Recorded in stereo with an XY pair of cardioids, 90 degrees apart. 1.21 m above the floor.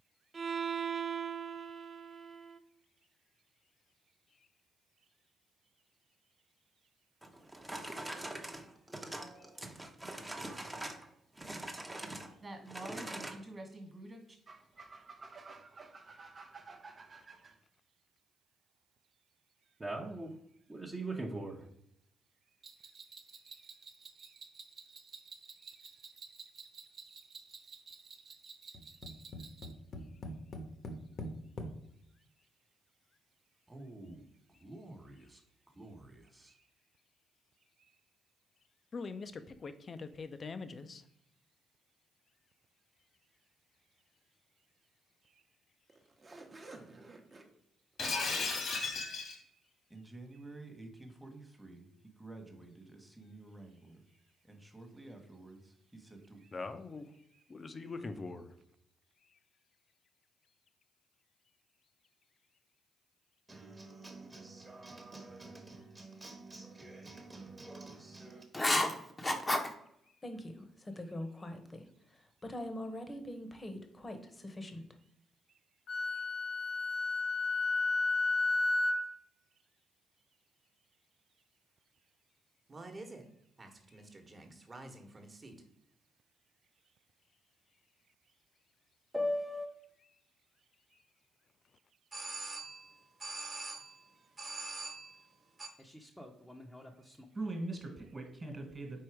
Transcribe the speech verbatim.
That large and interesting brood of ch Now, what is he looking for? Oh, glorious, glorious. Surely Mister Pickwick can't have paid the damages. In January eighteen forty-three, he graduated as senior wrangler, and shortly afterwards, he said to... Now, what is he looking for? Thank you, said the girl quietly, but I am already being paid quite sufficient. What is it? Asked Mister Jenks, rising from his seat. As she spoke, the woman held up a small... Surely Mister Pickwick can't have paid the...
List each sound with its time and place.
0.3 s a violin: 30° right, 0.5 m
7.2 s a drawer: 5° right, 0.9 m
12.4 s a woman speaking: 25° right, 1.6 m
14.5 s a squeak: 30° right, 0.7 m
19.8 s a man speaking: 15° right, 0.9 m
22.6 s a bell: 45° right, 0.8 m
28.7 s tapping: 60° left, 1.0 m
33.7 s a man speaking: 15° right, 1.4 m
38.9 s a man speaking: 45° left, 0.6 m
45.9 s a zipper: 25° right, 1.0 m
48.0 s breaking glass: 70° left, 1.3 m
49.9 s a man speaking: straight ahead, 1.2 m
56.5 s a man speaking: 40° left, 0.6 m
63.5 s a guitar: 15° right, 1.2 m
68.5 s writing: 20° left, 0.8 m
70.2 s a woman speaking: 30° left, 1.0 m
75.9 s a flute: 70° left, 1.0 m
82.7 s a man speaking: 25° right, 1.3 m
89.1 s a piano: straight ahead, 0.7 m
92.1 s a doorbell: 30° right, 1.4 m
95.8 s a man speaking: 10° left, 0.8 m
97.3 s a man speaking: 20° right, 1.7 m